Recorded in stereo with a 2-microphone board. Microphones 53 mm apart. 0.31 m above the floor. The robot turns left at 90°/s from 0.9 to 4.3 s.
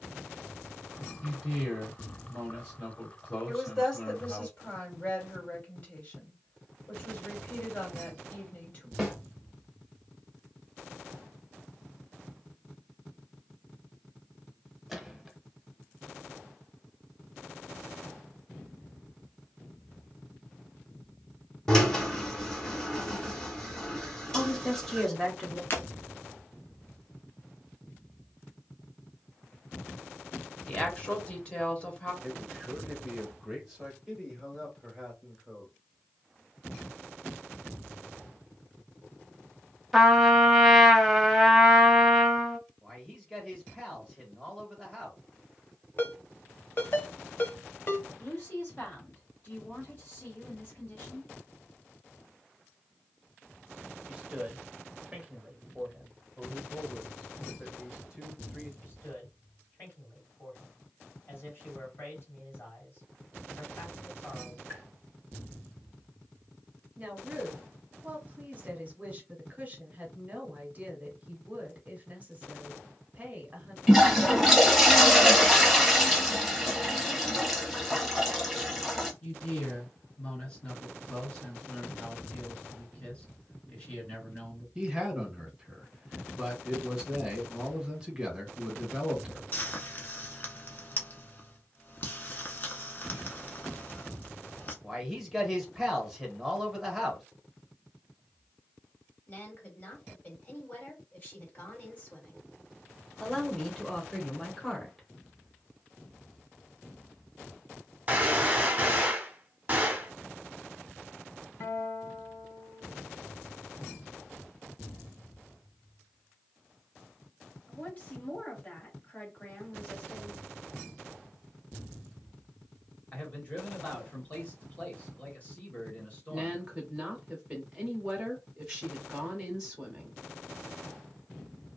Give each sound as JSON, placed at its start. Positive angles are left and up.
{"t": 1.2, "sound": "a man speaking", "azimuth_deg": 30, "distance_m": 1.9}
{"t": 3.5, "sound": "a woman speaking", "azimuth_deg": -155, "distance_m": 1.8}
{"t": 9.0, "sound": "a snare drum", "side_deg": -5, "distance_m": 1.6}
{"t": 14.9, "sound": "a gunshot", "side_deg": 0, "distance_m": 0.7}
{"t": 21.7, "sound": "a drill", "side_deg": 15, "distance_m": 0.9}
{"t": 24.3, "sound": "a woman speaking", "side_deg": 10, "distance_m": 1.0}
{"t": 25.7, "sound": "breaking glass", "side_deg": 45, "distance_m": 0.7}
{"t": 30.7, "sound": "a woman speaking", "side_deg": 20, "distance_m": 0.9}
{"t": 32.2, "sound": "a man speaking", "side_deg": -10, "distance_m": 1.3}
{"t": 34.1, "sound": "a man speaking", "side_deg": 0, "distance_m": 1.3}
{"t": 39.9, "sound": "a trumpet", "side_deg": 0, "distance_m": 0.6}
{"t": 42.8, "sound": "a man speaking", "side_deg": 10, "distance_m": 1.4}
{"t": 46.0, "sound": "a ringtone", "side_deg": 45, "distance_m": 0.8}
{"t": 48.1, "sound": "a woman speaking", "side_deg": 35, "distance_m": 1.7}
{"t": 54.1, "sound": "a man speaking", "side_deg": -20, "distance_m": 0.9}
{"t": 56.4, "sound": "a man speaking", "side_deg": -15, "distance_m": 1.3}
{"t": 58.8, "sound": "a man speaking", "side_deg": 50, "distance_m": 2.0}
{"t": 64.7, "sound": "tapping", "side_deg": 55, "distance_m": 2.0}
{"t": 67.0, "sound": "a woman speaking", "side_deg": -30, "distance_m": 1.0}
{"t": 73.9, "sound": "a toilet flushing", "side_deg": 0, "distance_m": 1.1}
{"t": 79.2, "sound": "a man speaking", "side_deg": 25, "distance_m": 2.0}
{"t": 84.8, "sound": "a man speaking", "side_deg": -10, "distance_m": 1.1}
{"t": 89.5, "sound": "frying", "side_deg": 40, "distance_m": 0.8}
{"t": 94.8, "sound": "a man speaking", "side_deg": -5, "distance_m": 1.0}
{"t": 99.3, "sound": "a woman speaking", "side_deg": 35, "distance_m": 1.7}
{"t": 103.2, "sound": "a woman speaking", "side_deg": 10, "distance_m": 0.9}
{"t": 108.1, "sound": "a gunshot", "side_deg": -30, "distance_m": 0.7}
{"t": 111.6, "sound": "a guitar", "side_deg": 65, "distance_m": 2.0}
{"t": 117.7, "sound": "a woman speaking", "side_deg": 35, "distance_m": 1.5}
{"t": 123.1, "sound": "a man speaking", "side_deg": 30, "distance_m": 1.3}
{"t": 126.3, "sound": "a woman speaking", "side_deg": -10, "distance_m": 0.9}